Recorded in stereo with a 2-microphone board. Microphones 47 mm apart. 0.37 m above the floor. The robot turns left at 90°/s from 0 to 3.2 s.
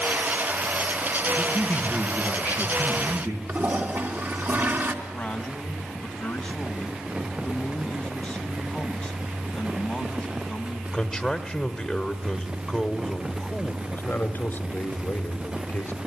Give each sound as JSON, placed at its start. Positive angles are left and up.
{"t": 1.4, "sound": "a man speaking", "azimuth_deg": 65, "distance_m": 6.0}
{"t": 3.5, "sound": "a toilet flushing", "side_deg": -55, "distance_m": 3.0}
{"t": 5.0, "sound": "a man speaking", "side_deg": 15, "distance_m": 2.5}
{"t": 10.9, "sound": "a man speaking", "side_deg": 5, "distance_m": 1.4}
{"t": 13.8, "sound": "a man speaking", "side_deg": 40, "distance_m": 1.9}